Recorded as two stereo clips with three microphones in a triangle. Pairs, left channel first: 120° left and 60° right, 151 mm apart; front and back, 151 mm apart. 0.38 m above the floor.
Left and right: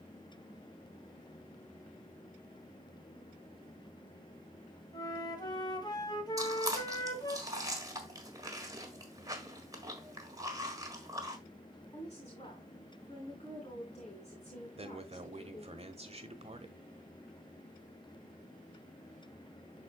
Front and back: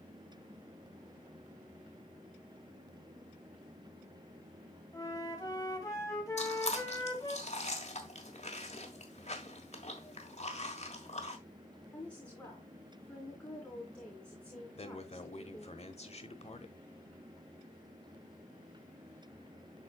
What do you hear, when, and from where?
4.9 s a flute: 65° left, 1.8 m
6.4 s chewing: straight ahead, 1.6 m
11.9 s a woman speaking: 70° left, 3 m
14.8 s a man speaking: 30° right, 1.3 m